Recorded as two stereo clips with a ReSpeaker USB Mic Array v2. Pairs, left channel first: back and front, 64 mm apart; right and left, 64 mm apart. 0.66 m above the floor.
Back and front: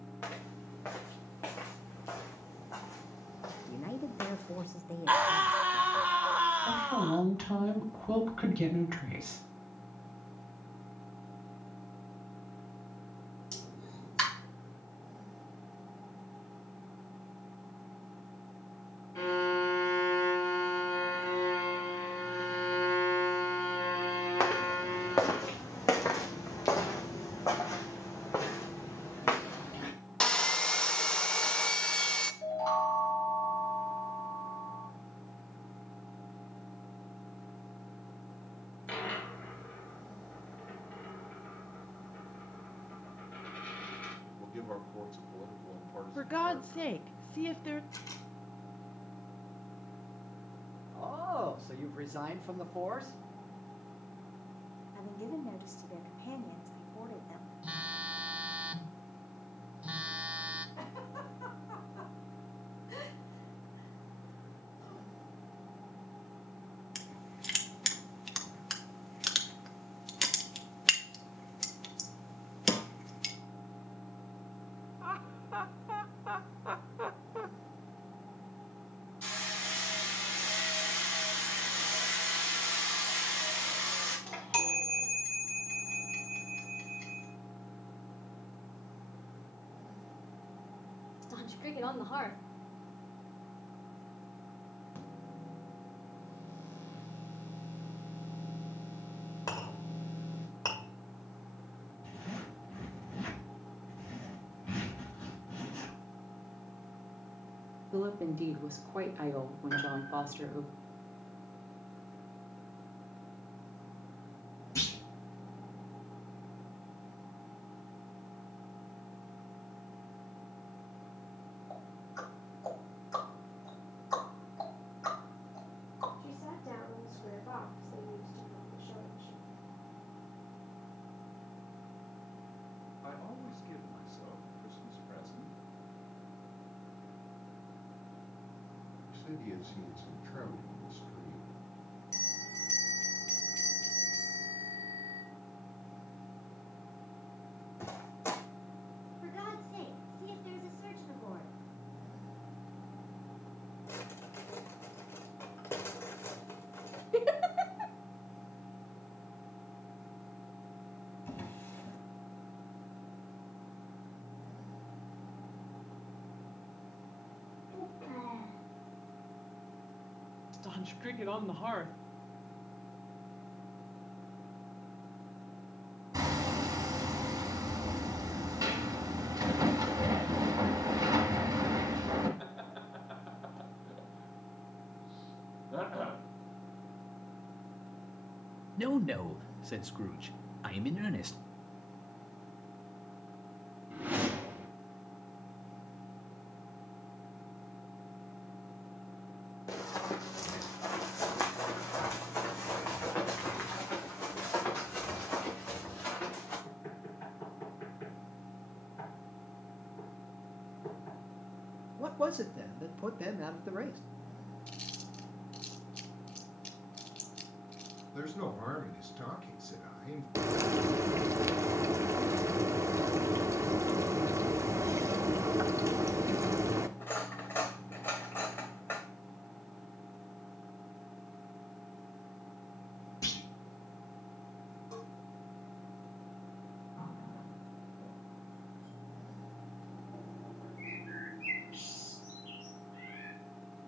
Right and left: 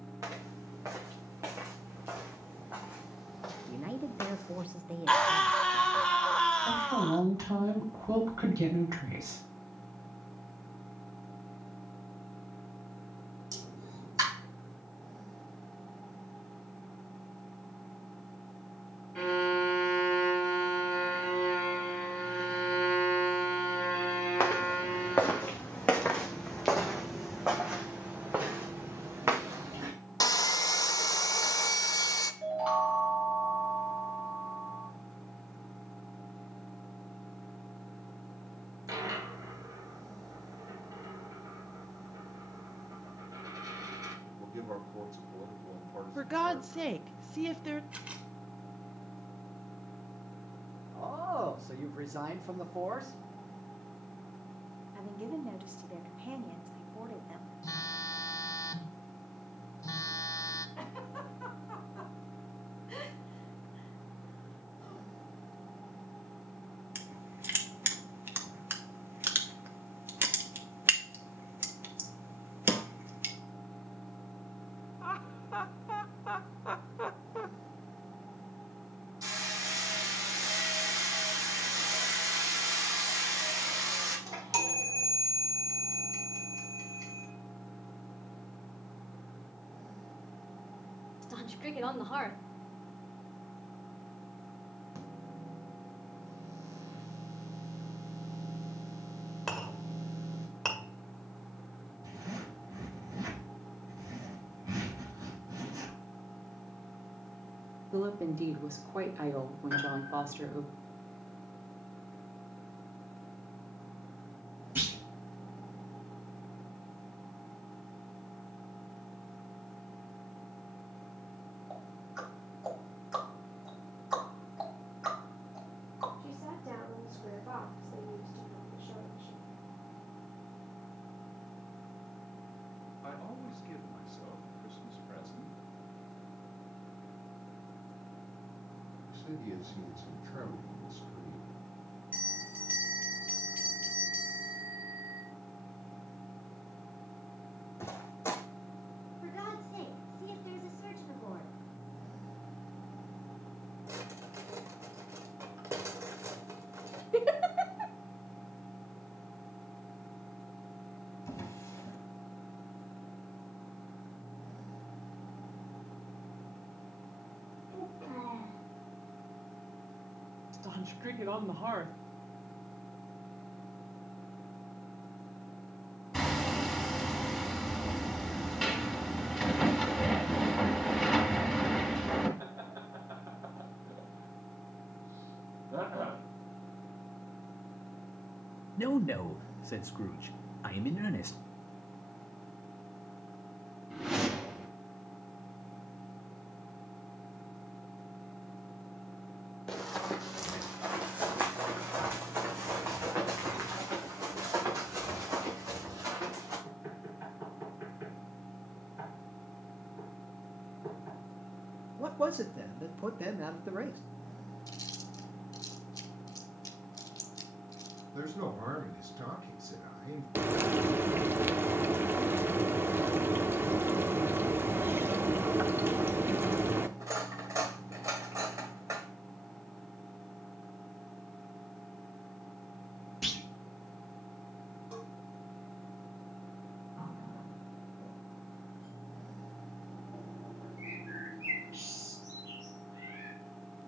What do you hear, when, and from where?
0.2 s footsteps: 130° left, 5.5 m; by 4.7 s 115° right, 1.9 m
3.7 s a man speaking: 150° left, 0.8 m
5.1 s a scream: 25° right, 1.3 m
6.7 s a woman speaking: 105° left, 4 m
13.5 s a pop: 105° left, 4.5 m
19.1 s a violin: 165° right, 3.5 m
24.4 s footsteps: 140° right, 2 m; by 29.9 s 130° left, 2 m
30.2 s sawing: 105° right, 0.5 m
32.4 s a chime: 165° left, 2 m
38.9 s a dropped coin: 115° left, 2.5 m
44.2 s a man speaking: 105° left, 2.5 m
46.1 s a woman speaking: 165° left, 0.5 m
47.9 s a camera shutter: 160° left, 1.0 m
50.9 s a man speaking: 75° left, 1.2 m
55.0 s a woman speaking: 155° left, 1.1 m
57.6 s a phone buzzing: 65° right, 0.6 m
60.8 s a giggle: 165° right, 1.6 m
67.0 s crushing: 90° left, 1.1 m
72.7 s a snare drum: 155° right, 1.3 m
75.0 s laughter: 40° right, 0.5 m
79.2 s hammering: 120° left, 5 m
84.3 s a chime: 110° left, 2.5 m
91.2 s a woman speaking: 170° right, 1.5 m
95.0 s a microwave: 125° left, 2 m
99.5 s a clink: 175° right, 1.7 m
102.0 s a zipper: 115° left, 5.5 m
107.9 s a woman speaking: 50° left, 1.6 m
109.7 s a piano: 150° left, 6.5 m
114.8 s a clunk: 145° left, 3.5 m
121.7 s ticking: 170° left, 4.5 m
126.2 s a woman speaking: 145° left, 1.8 m
133.0 s a man speaking: 170° right, 3 m
139.1 s a man speaking: 120° left, 6 m
142.1 s a bell: 145° left, 3 m
147.8 s footsteps: 135° right, 1.7 m
149.2 s a woman speaking: 130° right, 3 m
153.9 s a drawer: 135° left, 1.2 m
157.1 s a giggle: 55° left, 1.1 m
161.3 s a drawer: 130° right, 3 m
167.7 s a child speaking: 145° left, 4 m
170.5 s a woman speaking: 85° left, 1.3 m
176.1 s hammering: straight ahead, 1.5 m
182.4 s laughter: 85° left, 1.4 m
188.8 s a man speaking: 80° right, 0.6 m
193.9 s a whoosh: 10° left, 1.2 m
199.7 s running footsteps: 170° right, 1.9 m; by 206.6 s 120° left, 6 m
206.7 s knocking: 140° left, 6 m
212.0 s a man speaking: 45° left, 1.0 m
214.7 s chewing: 110° right, 1.1 m
218.1 s a man speaking: 100° left, 4 m
220.3 s frying: 35° left, 0.5 m
227.0 s cutlery clinking: 125° left, 1.8 m
233.2 s a clunk: straight behind, 1.1 m
234.9 s a bell: 155° left, 5 m
237.0 s a running tap: 155° left, 4 m
240.8 s a bird: 130° left, 4.5 m